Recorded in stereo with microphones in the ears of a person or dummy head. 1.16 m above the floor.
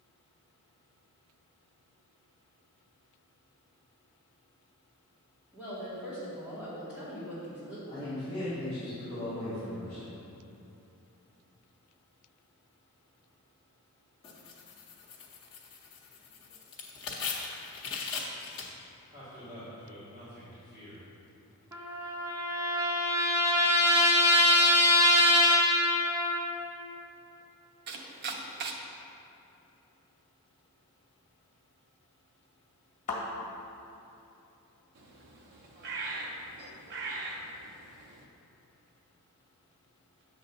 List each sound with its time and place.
5.5 s a woman speaking: 5° right (ahead or behind), 2.5 m
7.9 s a man speaking: 20° left (ahead or behind), 2.5 m
14.2 s tearing paper: 20° left (ahead or behind), 0.7 m
19.1 s a man speaking: 20° right (ahead or behind), 2 m
21.7 s a trumpet: 15° right (ahead or behind), 0.6 m
27.9 s chopping: 50° right (ahead or behind), 0.7 m
33.1 s a thud: 40° left (ahead or behind), 1.7 m
35.0 s a bird: 40° right (ahead or behind), 0.6 m